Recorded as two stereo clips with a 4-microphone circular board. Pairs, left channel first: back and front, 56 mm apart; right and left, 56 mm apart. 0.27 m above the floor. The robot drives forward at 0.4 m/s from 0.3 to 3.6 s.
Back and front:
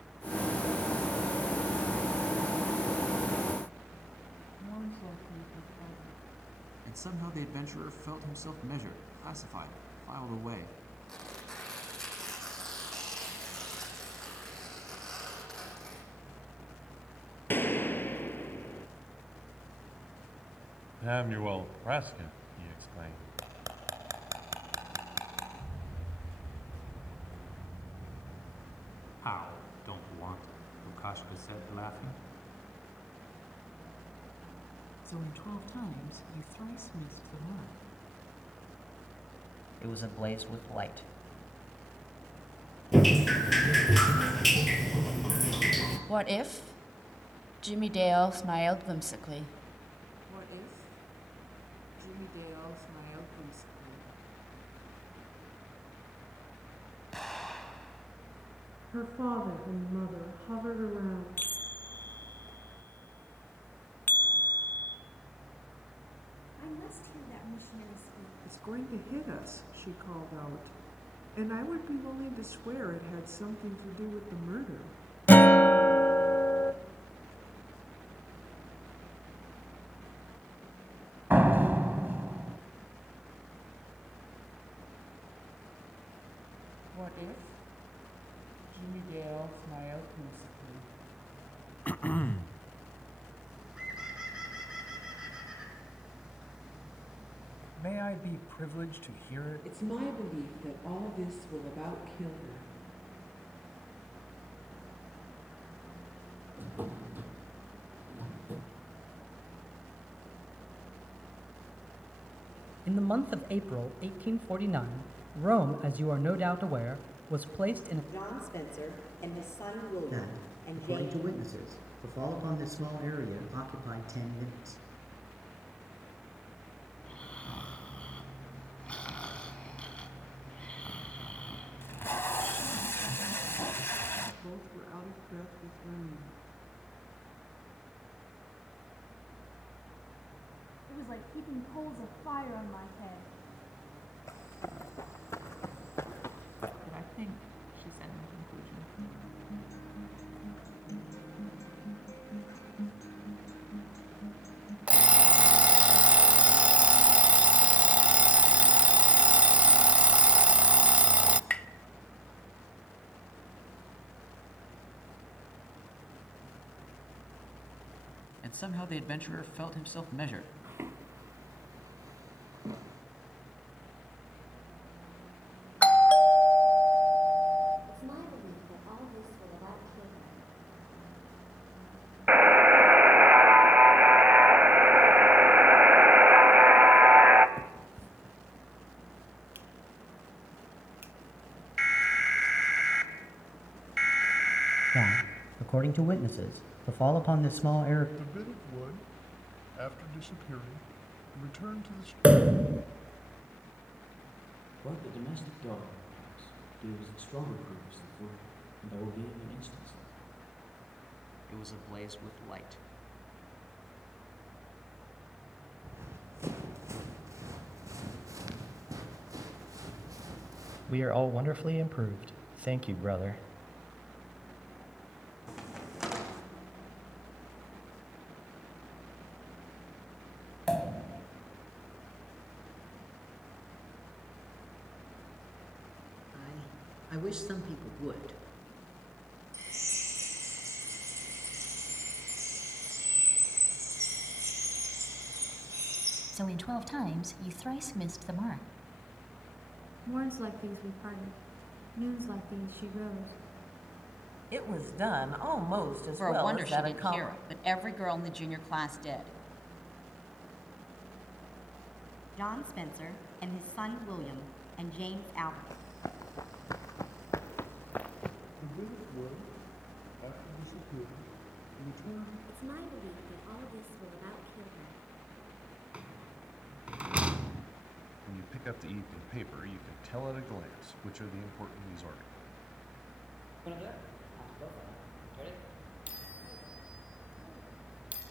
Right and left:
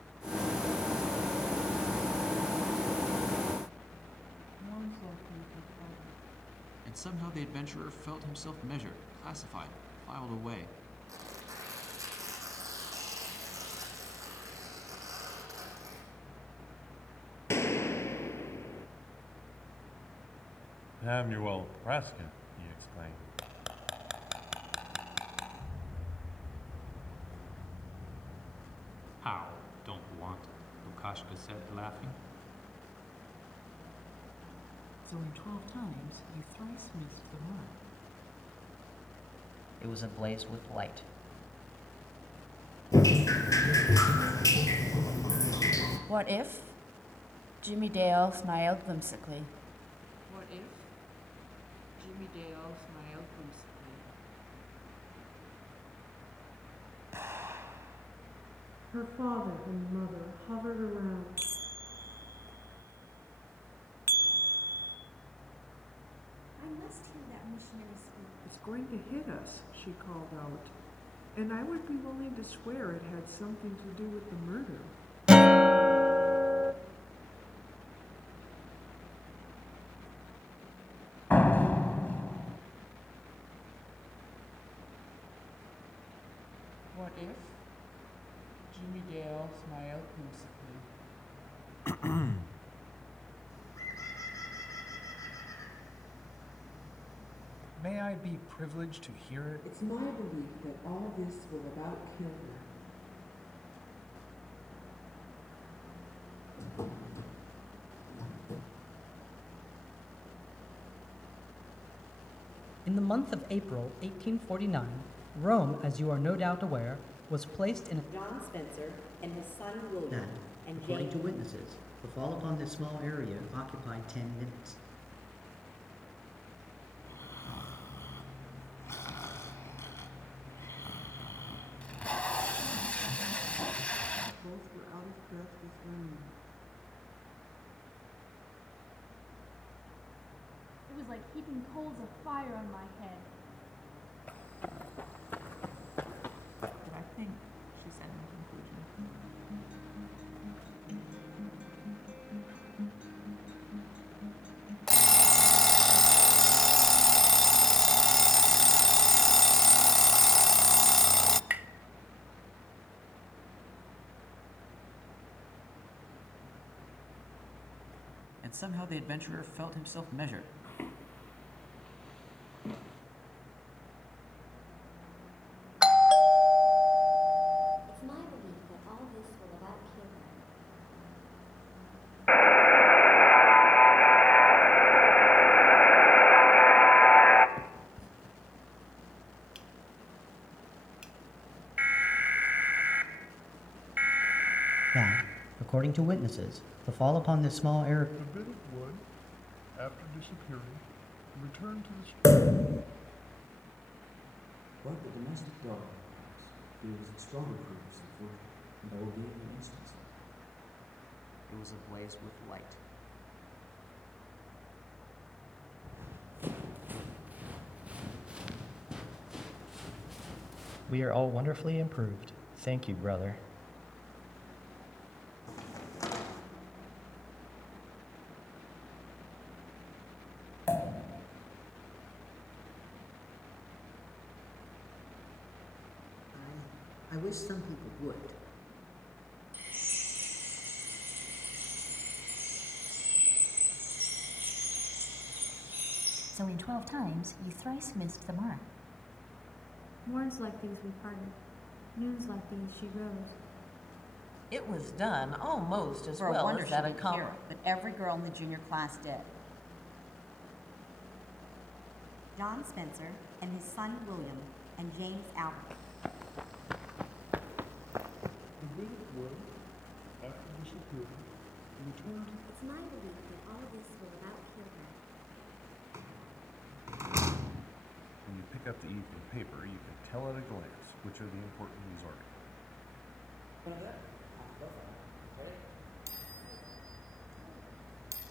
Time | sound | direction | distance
4.6 | a woman speaking | 130° right | 2.0 m
6.8 | a man speaking | 10° left | 1.7 m
11.1 | tearing paper | 100° left | 7.5 m
17.5 | a gunshot | 125° right | 1.3 m
21.0 | a man speaking | 50° right | 1.3 m
23.4 | cutlery clinking | 10° left | 2.5 m
25.6 | an explosion | 145° left | 5.5 m
29.2 | a man speaking | 170° left | 3 m
35.0 | a woman speaking | 140° right | 2.5 m
39.8 | a man speaking | 140° right | 1.2 m
42.9 | dripping | 90° right | 3 m
46.1 | a woman speaking | 85° left | 1.2 m
50.3 | a woman speaking | 20° left | 2.5 m
57.1 | an explosion | 95° left | 2.5 m
58.9 | a woman speaking | 45° left | 3 m
61.4 | a chime | 130° left | 1.0 m
66.6 | a woman speaking | 130° left | 5 m
68.5 | a woman speaking | 35° right | 2.5 m
75.3 | a guitar | 155° left | 0.8 m
81.3 | a door slam | 45° right | 1.5 m
86.9 | a woman speaking | 15° right | 2.0 m
91.8 | throat clearing | 125° right | 0.7 m
93.5 | a bird | 75° right | 4.5 m
97.8 | a man speaking | 175° left | 1.4 m
99.7 | a woman speaking | 85° right | 5 m
106.6 | a drawer | 55° right | 2 m
112.9 | a man speaking | 20° right | 1.1 m
118.1 | a woman speaking | 140° right | 7 m
120.1 | a man speaking | 10° left | 4.5 m
127.0 | snoring | 115° right | 2.5 m
131.8 | tape being pulled | 150° right | 1.6 m
134.4 | a woman speaking | 70° left | 2.5 m
140.9 | a woman speaking | 165° left | 1.5 m
144.3 | running footsteps | 150° right | 8.5 m
146.8 | a woman speaking | 55° left | 2.5 m
149.0 | a guitar | 160° left | 5.5 m
154.9 | an alarm clock | 15° right | 0.7 m
161.5 | tapping | 125° left | 0.8 m
168.4 | a man speaking | 125° left | 1.6 m
170.6 | footsteps | 45° right | 1.2 m
175.8 | a doorbell | 150° left | 1.6 m
177.9 | a woman speaking | 5° left | 8.5 m
182.3 | a buzzer | 40° right | 1.0 m
187.6 | a finger snap | 20° left | 1.4 m
191.8 | an alarm | 100° left | 2 m
194.9 | a man speaking | straight behind | 1.1 m
198.2 | a man speaking | 105° right | 1.0 m
202.2 | a pop | 65° right | 0.9 m
204.8 | a man speaking | 110° left | 7.5 m
211.5 | a man speaking | 95° right | 2 m
215.8 | running footsteps | 45° left | 4.5 m
220.9 | a man speaking | 35° left | 1.1 m
225.5 | a crack | 80° right | 5.5 m
230.7 | a pop | 100° right | 2 m
236.3 | a man speaking | 75° right | 4 m
239.5 | a drill | 35° left | 8.5 m
246.3 | a woman speaking | 90° left | 1.9 m
250.1 | a woman speaking | 45° right | 3 m
254.5 | a woman speaking | 10° right | 1.8 m
256.2 | a woman speaking | 100° left | 1.6 m
262.4 | a woman speaking | 115° left | 2 m
265.7 | running footsteps | 165° right | 3 m
268.6 | a man speaking | 165° right | 6 m
272.5 | a woman speaking | 50° left | 3.5 m
275.9 | a rattle | 65° left | 0.9 m
278.3 | a man speaking | 75° right | 1.2 m
283.7 | a bicycle bell | 70° left | 6 m